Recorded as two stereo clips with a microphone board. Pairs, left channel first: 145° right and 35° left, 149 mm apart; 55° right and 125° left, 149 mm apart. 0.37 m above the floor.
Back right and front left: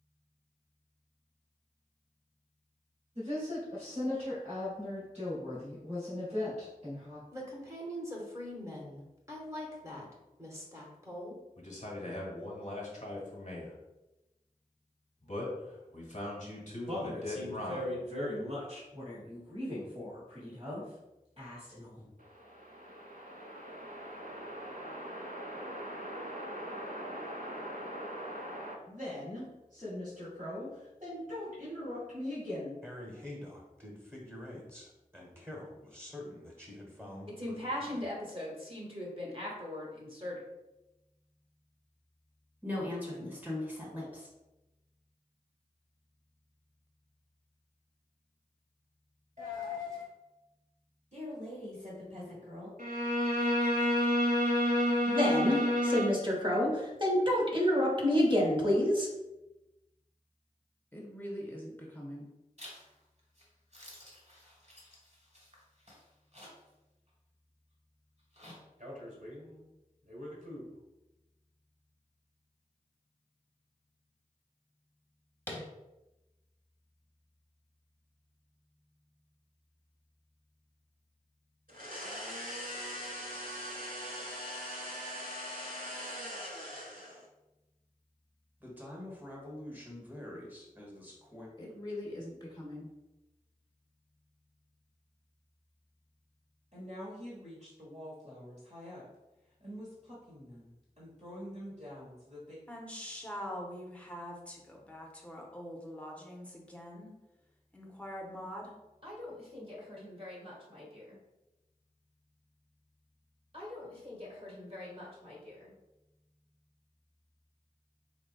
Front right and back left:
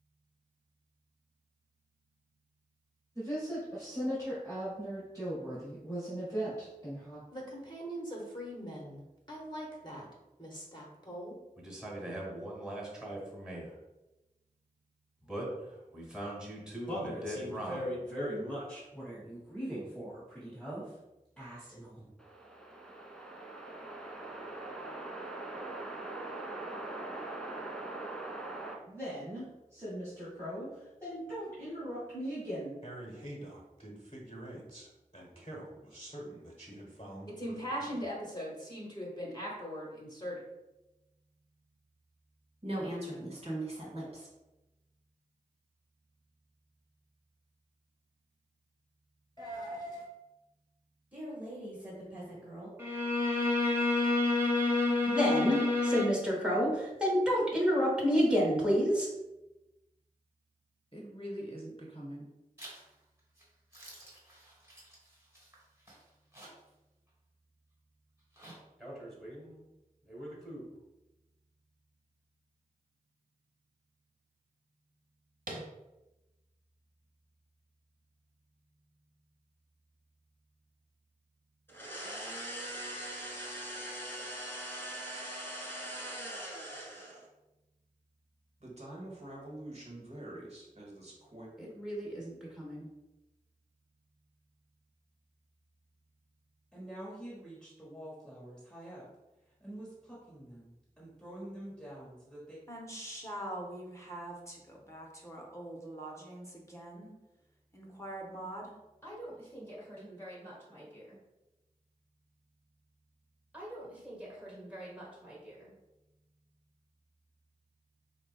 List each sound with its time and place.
3.1 s a woman speaking: 10° left, 2 m
7.3 s a woman speaking: 20° right, 1.1 m
11.6 s a man speaking: 150° right, 1.5 m
16.9 s a man speaking: 25° left, 2.0 m
18.9 s a woman speaking: 25° left, 1.6 m
22.2 s a whoosh: 30° left, 0.6 m
28.9 s a woman speaking: 20° left, 2 m
32.8 s a man speaking: 30° right, 1.1 m
37.3 s a woman speaking: 5° right, 1.4 m
42.6 s a woman speaking: 105° left, 1.5 m
49.4 s a dropped coin: 5° left, 2 m
51.1 s a woman speaking: 50° left, 1.7 m
52.8 s a violin: 50° left, 1.1 m
55.1 s a woman speaking: 45° left, 1.2 m
60.9 s a woman speaking: 75° right, 1.0 m
62.6 s a zipper: 55° left, 1.6 m
68.8 s a man speaking: 30° left, 1.9 m
75.5 s tapping: 140° left, 1.0 m
81.7 s a blender: 20° left, 0.9 m
88.6 s a man speaking: 110° left, 1.3 m
91.6 s a woman speaking: 155° right, 1.4 m
96.7 s a woman speaking: 25° left, 1.3 m
102.7 s a woman speaking: 80° right, 0.8 m
109.0 s a woman speaking: 10° left, 1.7 m
113.5 s a woman speaking: 50° left, 1.7 m